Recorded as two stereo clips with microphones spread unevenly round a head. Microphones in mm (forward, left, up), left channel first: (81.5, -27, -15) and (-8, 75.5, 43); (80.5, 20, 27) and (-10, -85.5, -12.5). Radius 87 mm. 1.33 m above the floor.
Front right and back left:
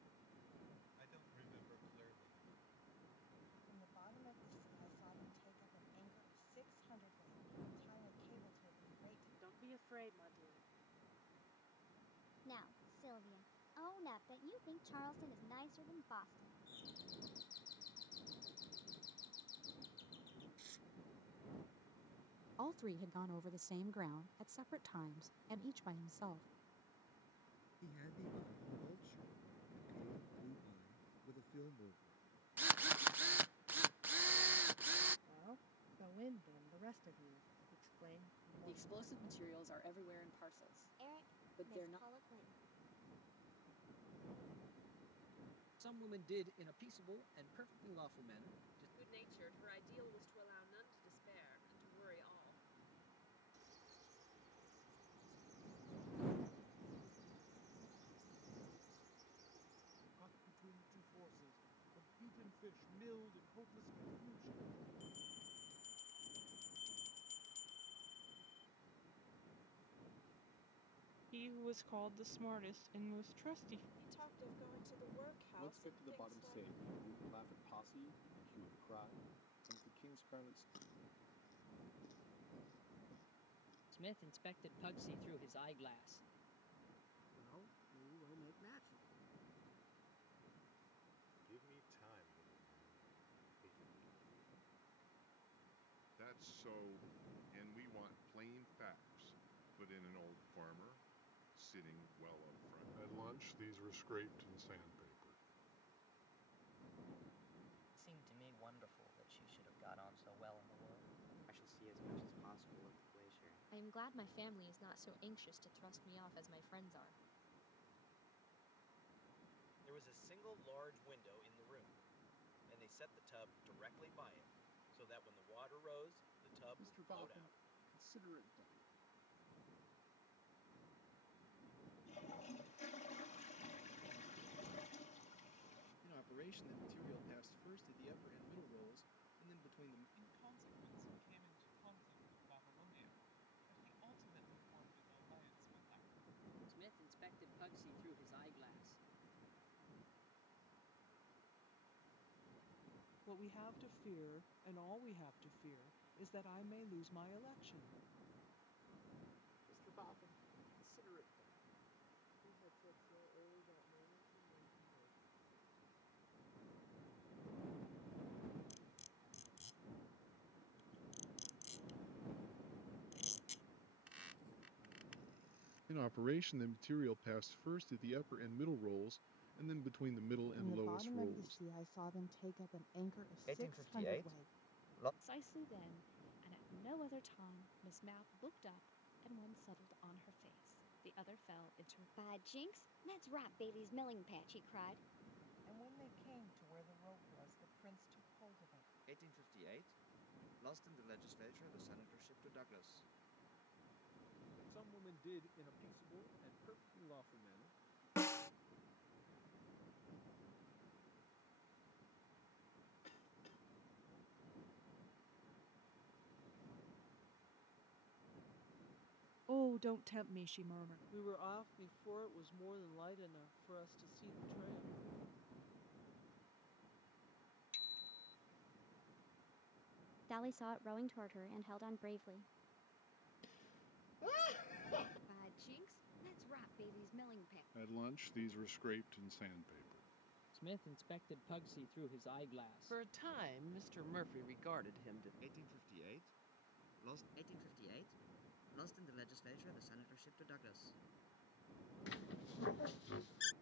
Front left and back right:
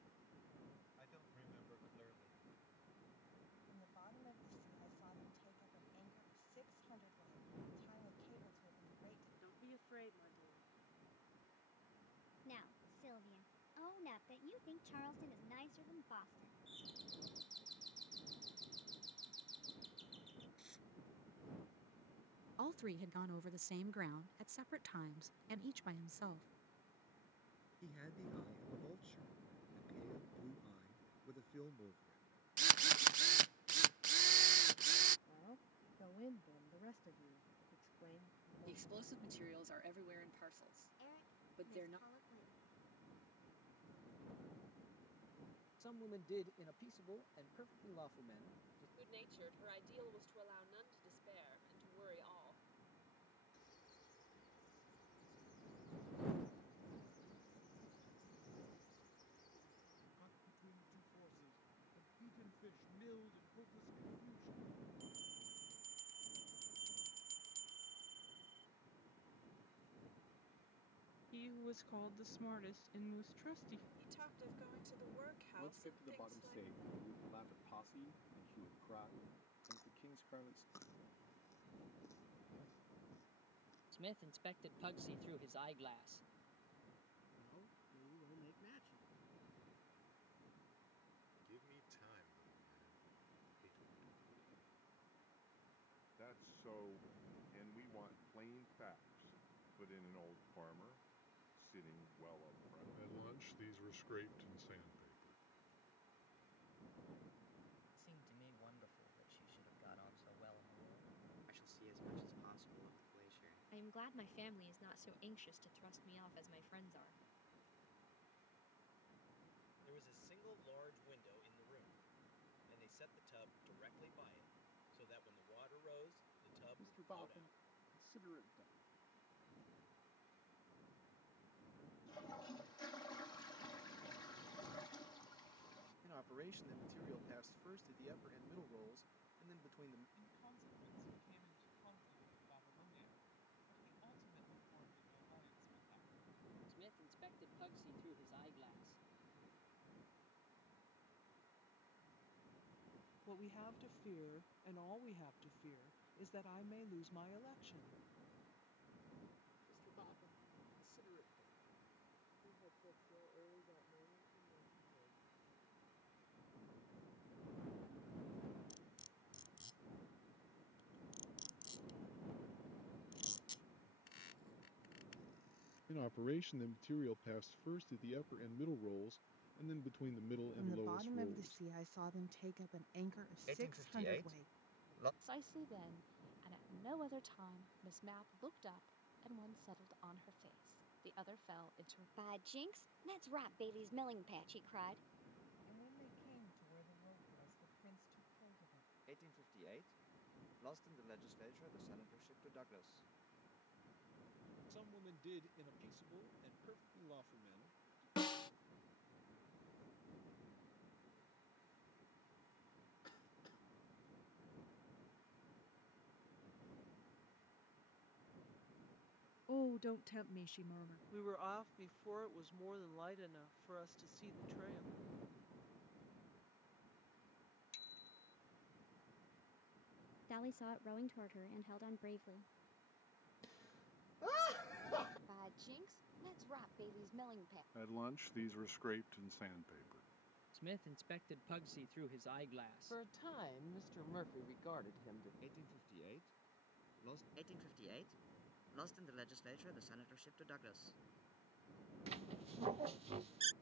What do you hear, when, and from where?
1.0 s a man speaking: 135° left
3.7 s a woman speaking: 5° left
9.4 s a woman speaking: 60° left
12.4 s a woman speaking: 10° left
16.7 s a doorbell: 35° right
20.6 s tearing paper: 140° left
22.6 s a woman speaking: 160° right
27.8 s a man speaking: 35° right
32.6 s a drill: 140° right
35.3 s a woman speaking: 100° left
38.6 s a man speaking: 115° right
41.0 s a woman speaking: 75° left
45.8 s a man speaking: 125° left
49.0 s a woman speaking: 80° right
53.5 s a bird: 95° left
60.2 s a man speaking: 60° left
65.0 s a bell: 105° right
71.3 s a woman speaking: 90° left
74.0 s a woman speaking: 115° right
75.6 s a man speaking: 5° left
79.6 s chewing: 20° right
83.9 s a man speaking: 90° right
87.4 s a man speaking: 20° left
91.5 s a man speaking: 150° right
96.2 s a man speaking: 130° left
103.0 s a man speaking: 65° left
108.0 s a man speaking: 40° left
111.5 s a man speaking: 140° right
113.7 s a woman speaking: 15° left
119.8 s a man speaking: 35° left
126.8 s a man speaking: 130° left
132.1 s a toilet flushing: 10° right
136.0 s a man speaking: 60° right
140.2 s a woman speaking: 105° left
146.7 s a man speaking: 165° left
153.3 s a woman speaking: straight ahead
159.7 s a man speaking: 30° left
162.4 s a woman speaking: 10° right
168.7 s cutlery clinking: 5° right
174.1 s a squeak: 55° left
175.9 s a man speaking: 105° left
180.6 s a woman speaking: 120° right
183.5 s a man speaking: 125° right
185.2 s a woman speaking: 80° right
192.2 s a woman speaking: 90° right
195.7 s a woman speaking: 45° left
199.1 s a man speaking: 140° left
204.7 s a man speaking: 115° right
208.2 s a snare drum: 40° left
213.0 s a cough: 5° right
219.5 s a woman speaking: 80° left
221.1 s a woman speaking: 55° right
227.7 s a bicycle bell: 60° left
230.3 s a woman speaking: 25° left
233.4 s laughter: 20° right
235.3 s a woman speaking: 65° right
237.7 s a man speaking: 20° right
240.5 s a man speaking: 110° right
242.9 s a woman speaking: 115° left
245.4 s a man speaking: 105° left
247.4 s a man speaking: 45° right
252.1 s a squeak: 80° right